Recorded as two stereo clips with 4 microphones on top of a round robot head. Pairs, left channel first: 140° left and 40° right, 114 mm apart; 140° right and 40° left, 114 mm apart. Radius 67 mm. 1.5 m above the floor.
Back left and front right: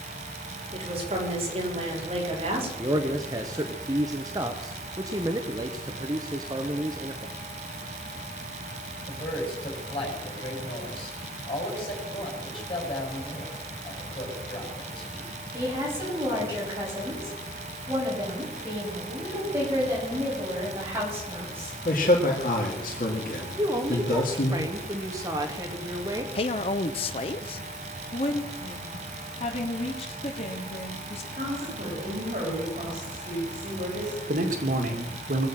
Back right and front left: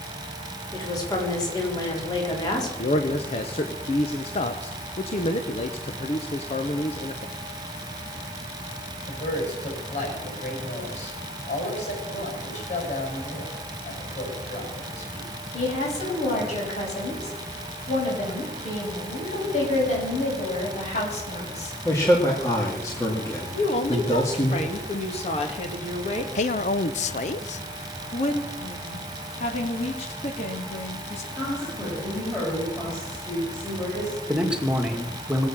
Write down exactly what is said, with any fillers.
It was from this inland lake of acid. The organist has certain keys and stops, which he manipulates to produce his harmonies and effects. The birds took flight with great noise, all except one which fell down on the hill at the foot of the drop at his feet. He has some larger cousins, one of them being a little bigger than Nibler the house mouse. I shut my eyes for a minute. You only lost friends when you saw it headed your way. Pay our own slaves? Gwynplaine, having reached the gangway, was consequently hurried across the street to see where his... The next morning, when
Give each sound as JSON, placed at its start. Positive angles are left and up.
{"t": 0.7, "sound": "a woman speaking", "azimuth_deg": -80, "distance_m": 4.0}
{"t": 2.8, "sound": "a man speaking", "azimuth_deg": -100, "distance_m": 1.1}
{"t": 9.1, "sound": "a man speaking", "azimuth_deg": -170, "distance_m": 6.5}
{"t": 15.5, "sound": "a woman speaking", "azimuth_deg": -110, "distance_m": 8.0}
{"t": 21.9, "sound": "a man speaking", "azimuth_deg": 155, "distance_m": 2.0}
{"t": 23.6, "sound": "a woman speaking", "azimuth_deg": -105, "distance_m": 2.0}
{"t": 26.4, "sound": "a man speaking", "azimuth_deg": -175, "distance_m": 0.8}
{"t": 28.1, "sound": "a woman speaking", "azimuth_deg": -175, "distance_m": 3.0}
{"t": 31.3, "sound": "a woman speaking", "azimuth_deg": -70, "distance_m": 6.0}
{"t": 34.3, "sound": "a man speaking", "azimuth_deg": -45, "distance_m": 2.5}